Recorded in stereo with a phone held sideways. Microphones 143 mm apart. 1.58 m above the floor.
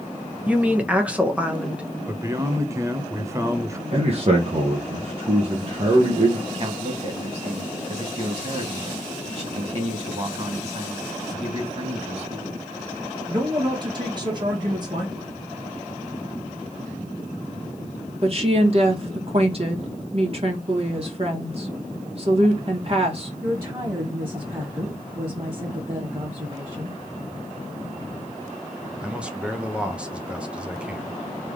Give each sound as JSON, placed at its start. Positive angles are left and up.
{"t": 0.5, "sound": "a woman speaking", "side_deg": -10, "distance_m": 1.1}
{"t": 2.1, "sound": "a man speaking", "side_deg": -20, "distance_m": 0.7}
{"t": 3.9, "sound": "a man speaking", "side_deg": -40, "distance_m": 1.1}
{"t": 6.5, "sound": "a man speaking", "side_deg": -45, "distance_m": 1.3}
{"t": 13.3, "sound": "a man speaking", "side_deg": -30, "distance_m": 1.8}
{"t": 18.2, "sound": "a woman speaking", "side_deg": -40, "distance_m": 1.5}
{"t": 23.4, "sound": "a woman speaking", "side_deg": -30, "distance_m": 0.9}
{"t": 29.0, "sound": "a man speaking", "side_deg": -5, "distance_m": 0.7}